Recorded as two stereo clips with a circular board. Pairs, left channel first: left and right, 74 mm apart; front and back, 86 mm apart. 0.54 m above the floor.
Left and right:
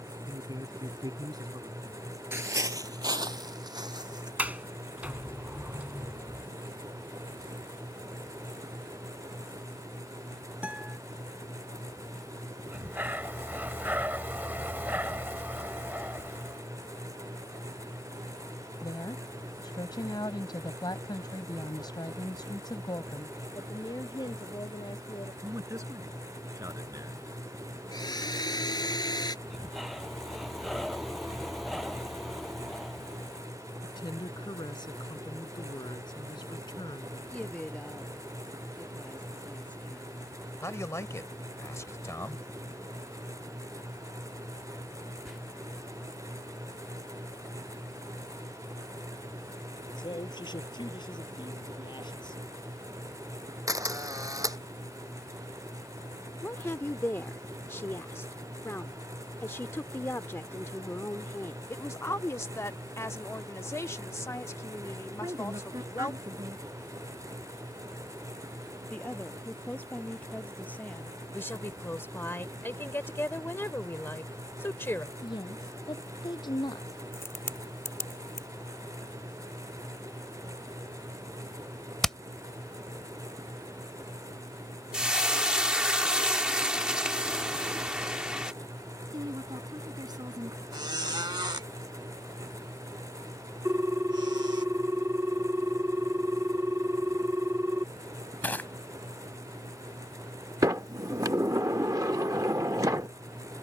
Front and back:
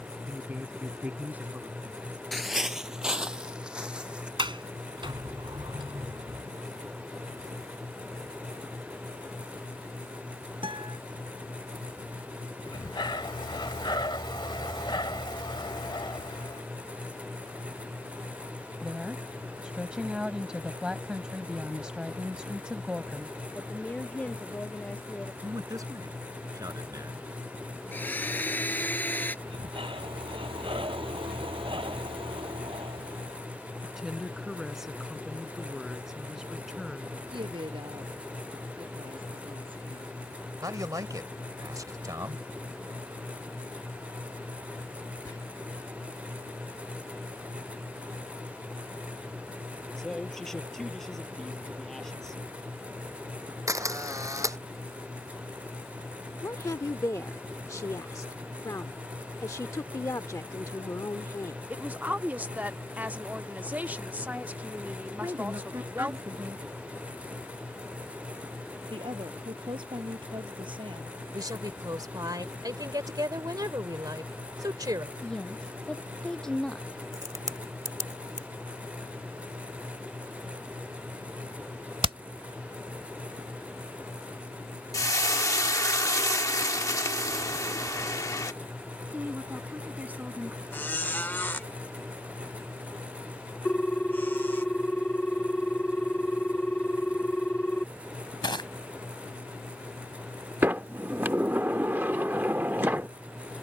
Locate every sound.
0.3 s a man speaking: 110° right
2.3 s footsteps: 90° right; by 4.3 s 100° right
4.4 s a sliding door: 160° right
10.6 s a guitar: 160° right
12.7 s breathing: 25° right
18.8 s a woman speaking: 100° left
23.6 s a woman speaking: 75° left
25.4 s a man speaking: 130° right
27.9 s a blender: 70° left
29.4 s breathing: straight behind
33.8 s a woman speaking: 95° left
37.3 s a woman speaking: 165° left
40.6 s a man speaking: 135° left
45.2 s whispering: 5° left
50.0 s a man speaking: 85° left
53.7 s a camera shutter: 130° right
56.4 s a woman speaking: 45° left
61.7 s a woman speaking: 115° left
65.2 s a woman speaking: 125° right
68.9 s a woman speaking: 160° left
71.3 s a woman speaking: 145° left
75.2 s a woman speaking: 85° left
77.1 s a crack: 140° left
82.0 s hammering: 175° left
84.9 s frying: 15° right
89.1 s a woman speaking: 110° right
90.7 s a squeak: 70° right
93.7 s a ringtone: 65° right
98.4 s crushing: 25° left
100.6 s a sliding door: 115° right